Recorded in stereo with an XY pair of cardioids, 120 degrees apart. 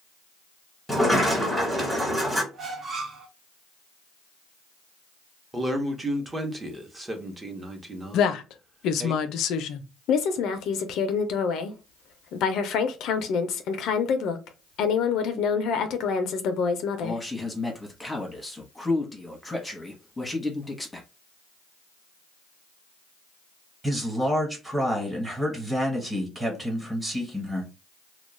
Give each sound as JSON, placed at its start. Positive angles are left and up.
{"t": 0.9, "sound": "a sliding door", "azimuth_deg": -10, "distance_m": 1.2}
{"t": 2.5, "sound": "a squeak", "azimuth_deg": -45, "distance_m": 0.8}
{"t": 5.5, "sound": "a man speaking", "azimuth_deg": -20, "distance_m": 0.8}
{"t": 8.1, "sound": "a woman speaking", "azimuth_deg": 70, "distance_m": 0.6}
{"t": 10.1, "sound": "a woman speaking", "azimuth_deg": 70, "distance_m": 0.5}
{"t": 17.0, "sound": "a man speaking", "azimuth_deg": 10, "distance_m": 0.9}
{"t": 23.8, "sound": "a man speaking", "azimuth_deg": -10, "distance_m": 1.3}